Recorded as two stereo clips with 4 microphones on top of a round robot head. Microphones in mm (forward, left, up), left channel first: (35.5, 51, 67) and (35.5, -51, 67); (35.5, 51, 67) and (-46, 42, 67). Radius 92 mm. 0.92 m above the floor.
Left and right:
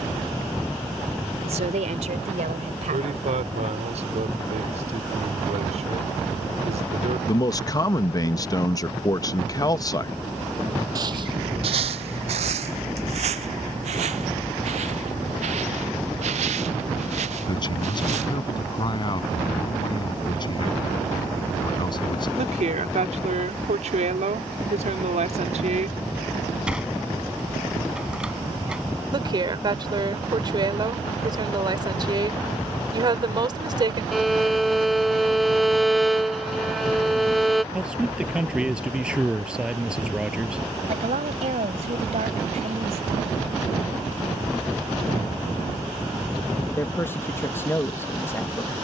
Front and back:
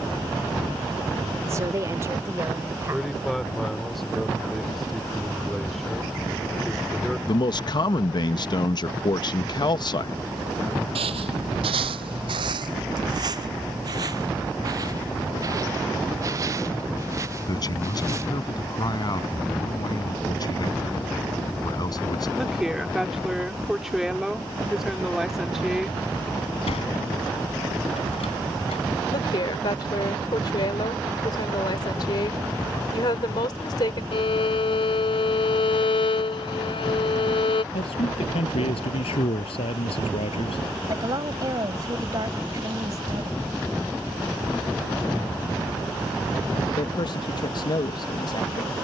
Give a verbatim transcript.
So they entered the Yellowknife Pass. forty-five miles above the Big Sleeping Glacier is the dirt. The most common vein stones are quartz and calcite. But you must be careful to cry out when the little lane takes you back, or else it would stop. Look here, Bachelor Portuelo, return the licentiate. Look here, Bachelor Portuelo, return the licentiate. You have the most mistaken. How sweet the country is, to be sure, sighed Missus Rogers. A blonde arrow through the darkness and mist. Their persecutrix knows, Missus Atkins.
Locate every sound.
1.4 s a woman speaking: 115° right; by 3.1 s 105° right
2.9 s a man speaking: 85° right
7.3 s a man speaking: 35° left
10.9 s footsteps: 155° right; by 18.4 s 110° right
17.4 s a man speaking: 45° left
22.4 s a woman speaking: 90° right
26.7 s a sliding door: 10° right
29.1 s a woman speaking: 45° right
34.1 s a violin: straight ahead
37.7 s a man speaking: 10° right
40.9 s a woman speaking: 120° right
46.8 s a man speaking: 25° left